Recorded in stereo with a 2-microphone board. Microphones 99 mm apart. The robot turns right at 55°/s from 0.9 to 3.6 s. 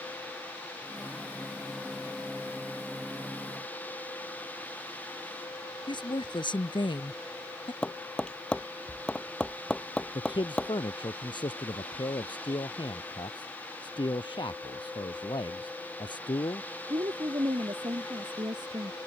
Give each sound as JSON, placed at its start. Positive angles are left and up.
{"t": 5.9, "sound": "a woman speaking", "side_deg": 55}
{"t": 7.8, "sound": "tapping", "side_deg": 10}
{"t": 10.2, "sound": "a man speaking", "side_deg": 50}
{"t": 16.9, "sound": "a woman speaking", "side_deg": -50}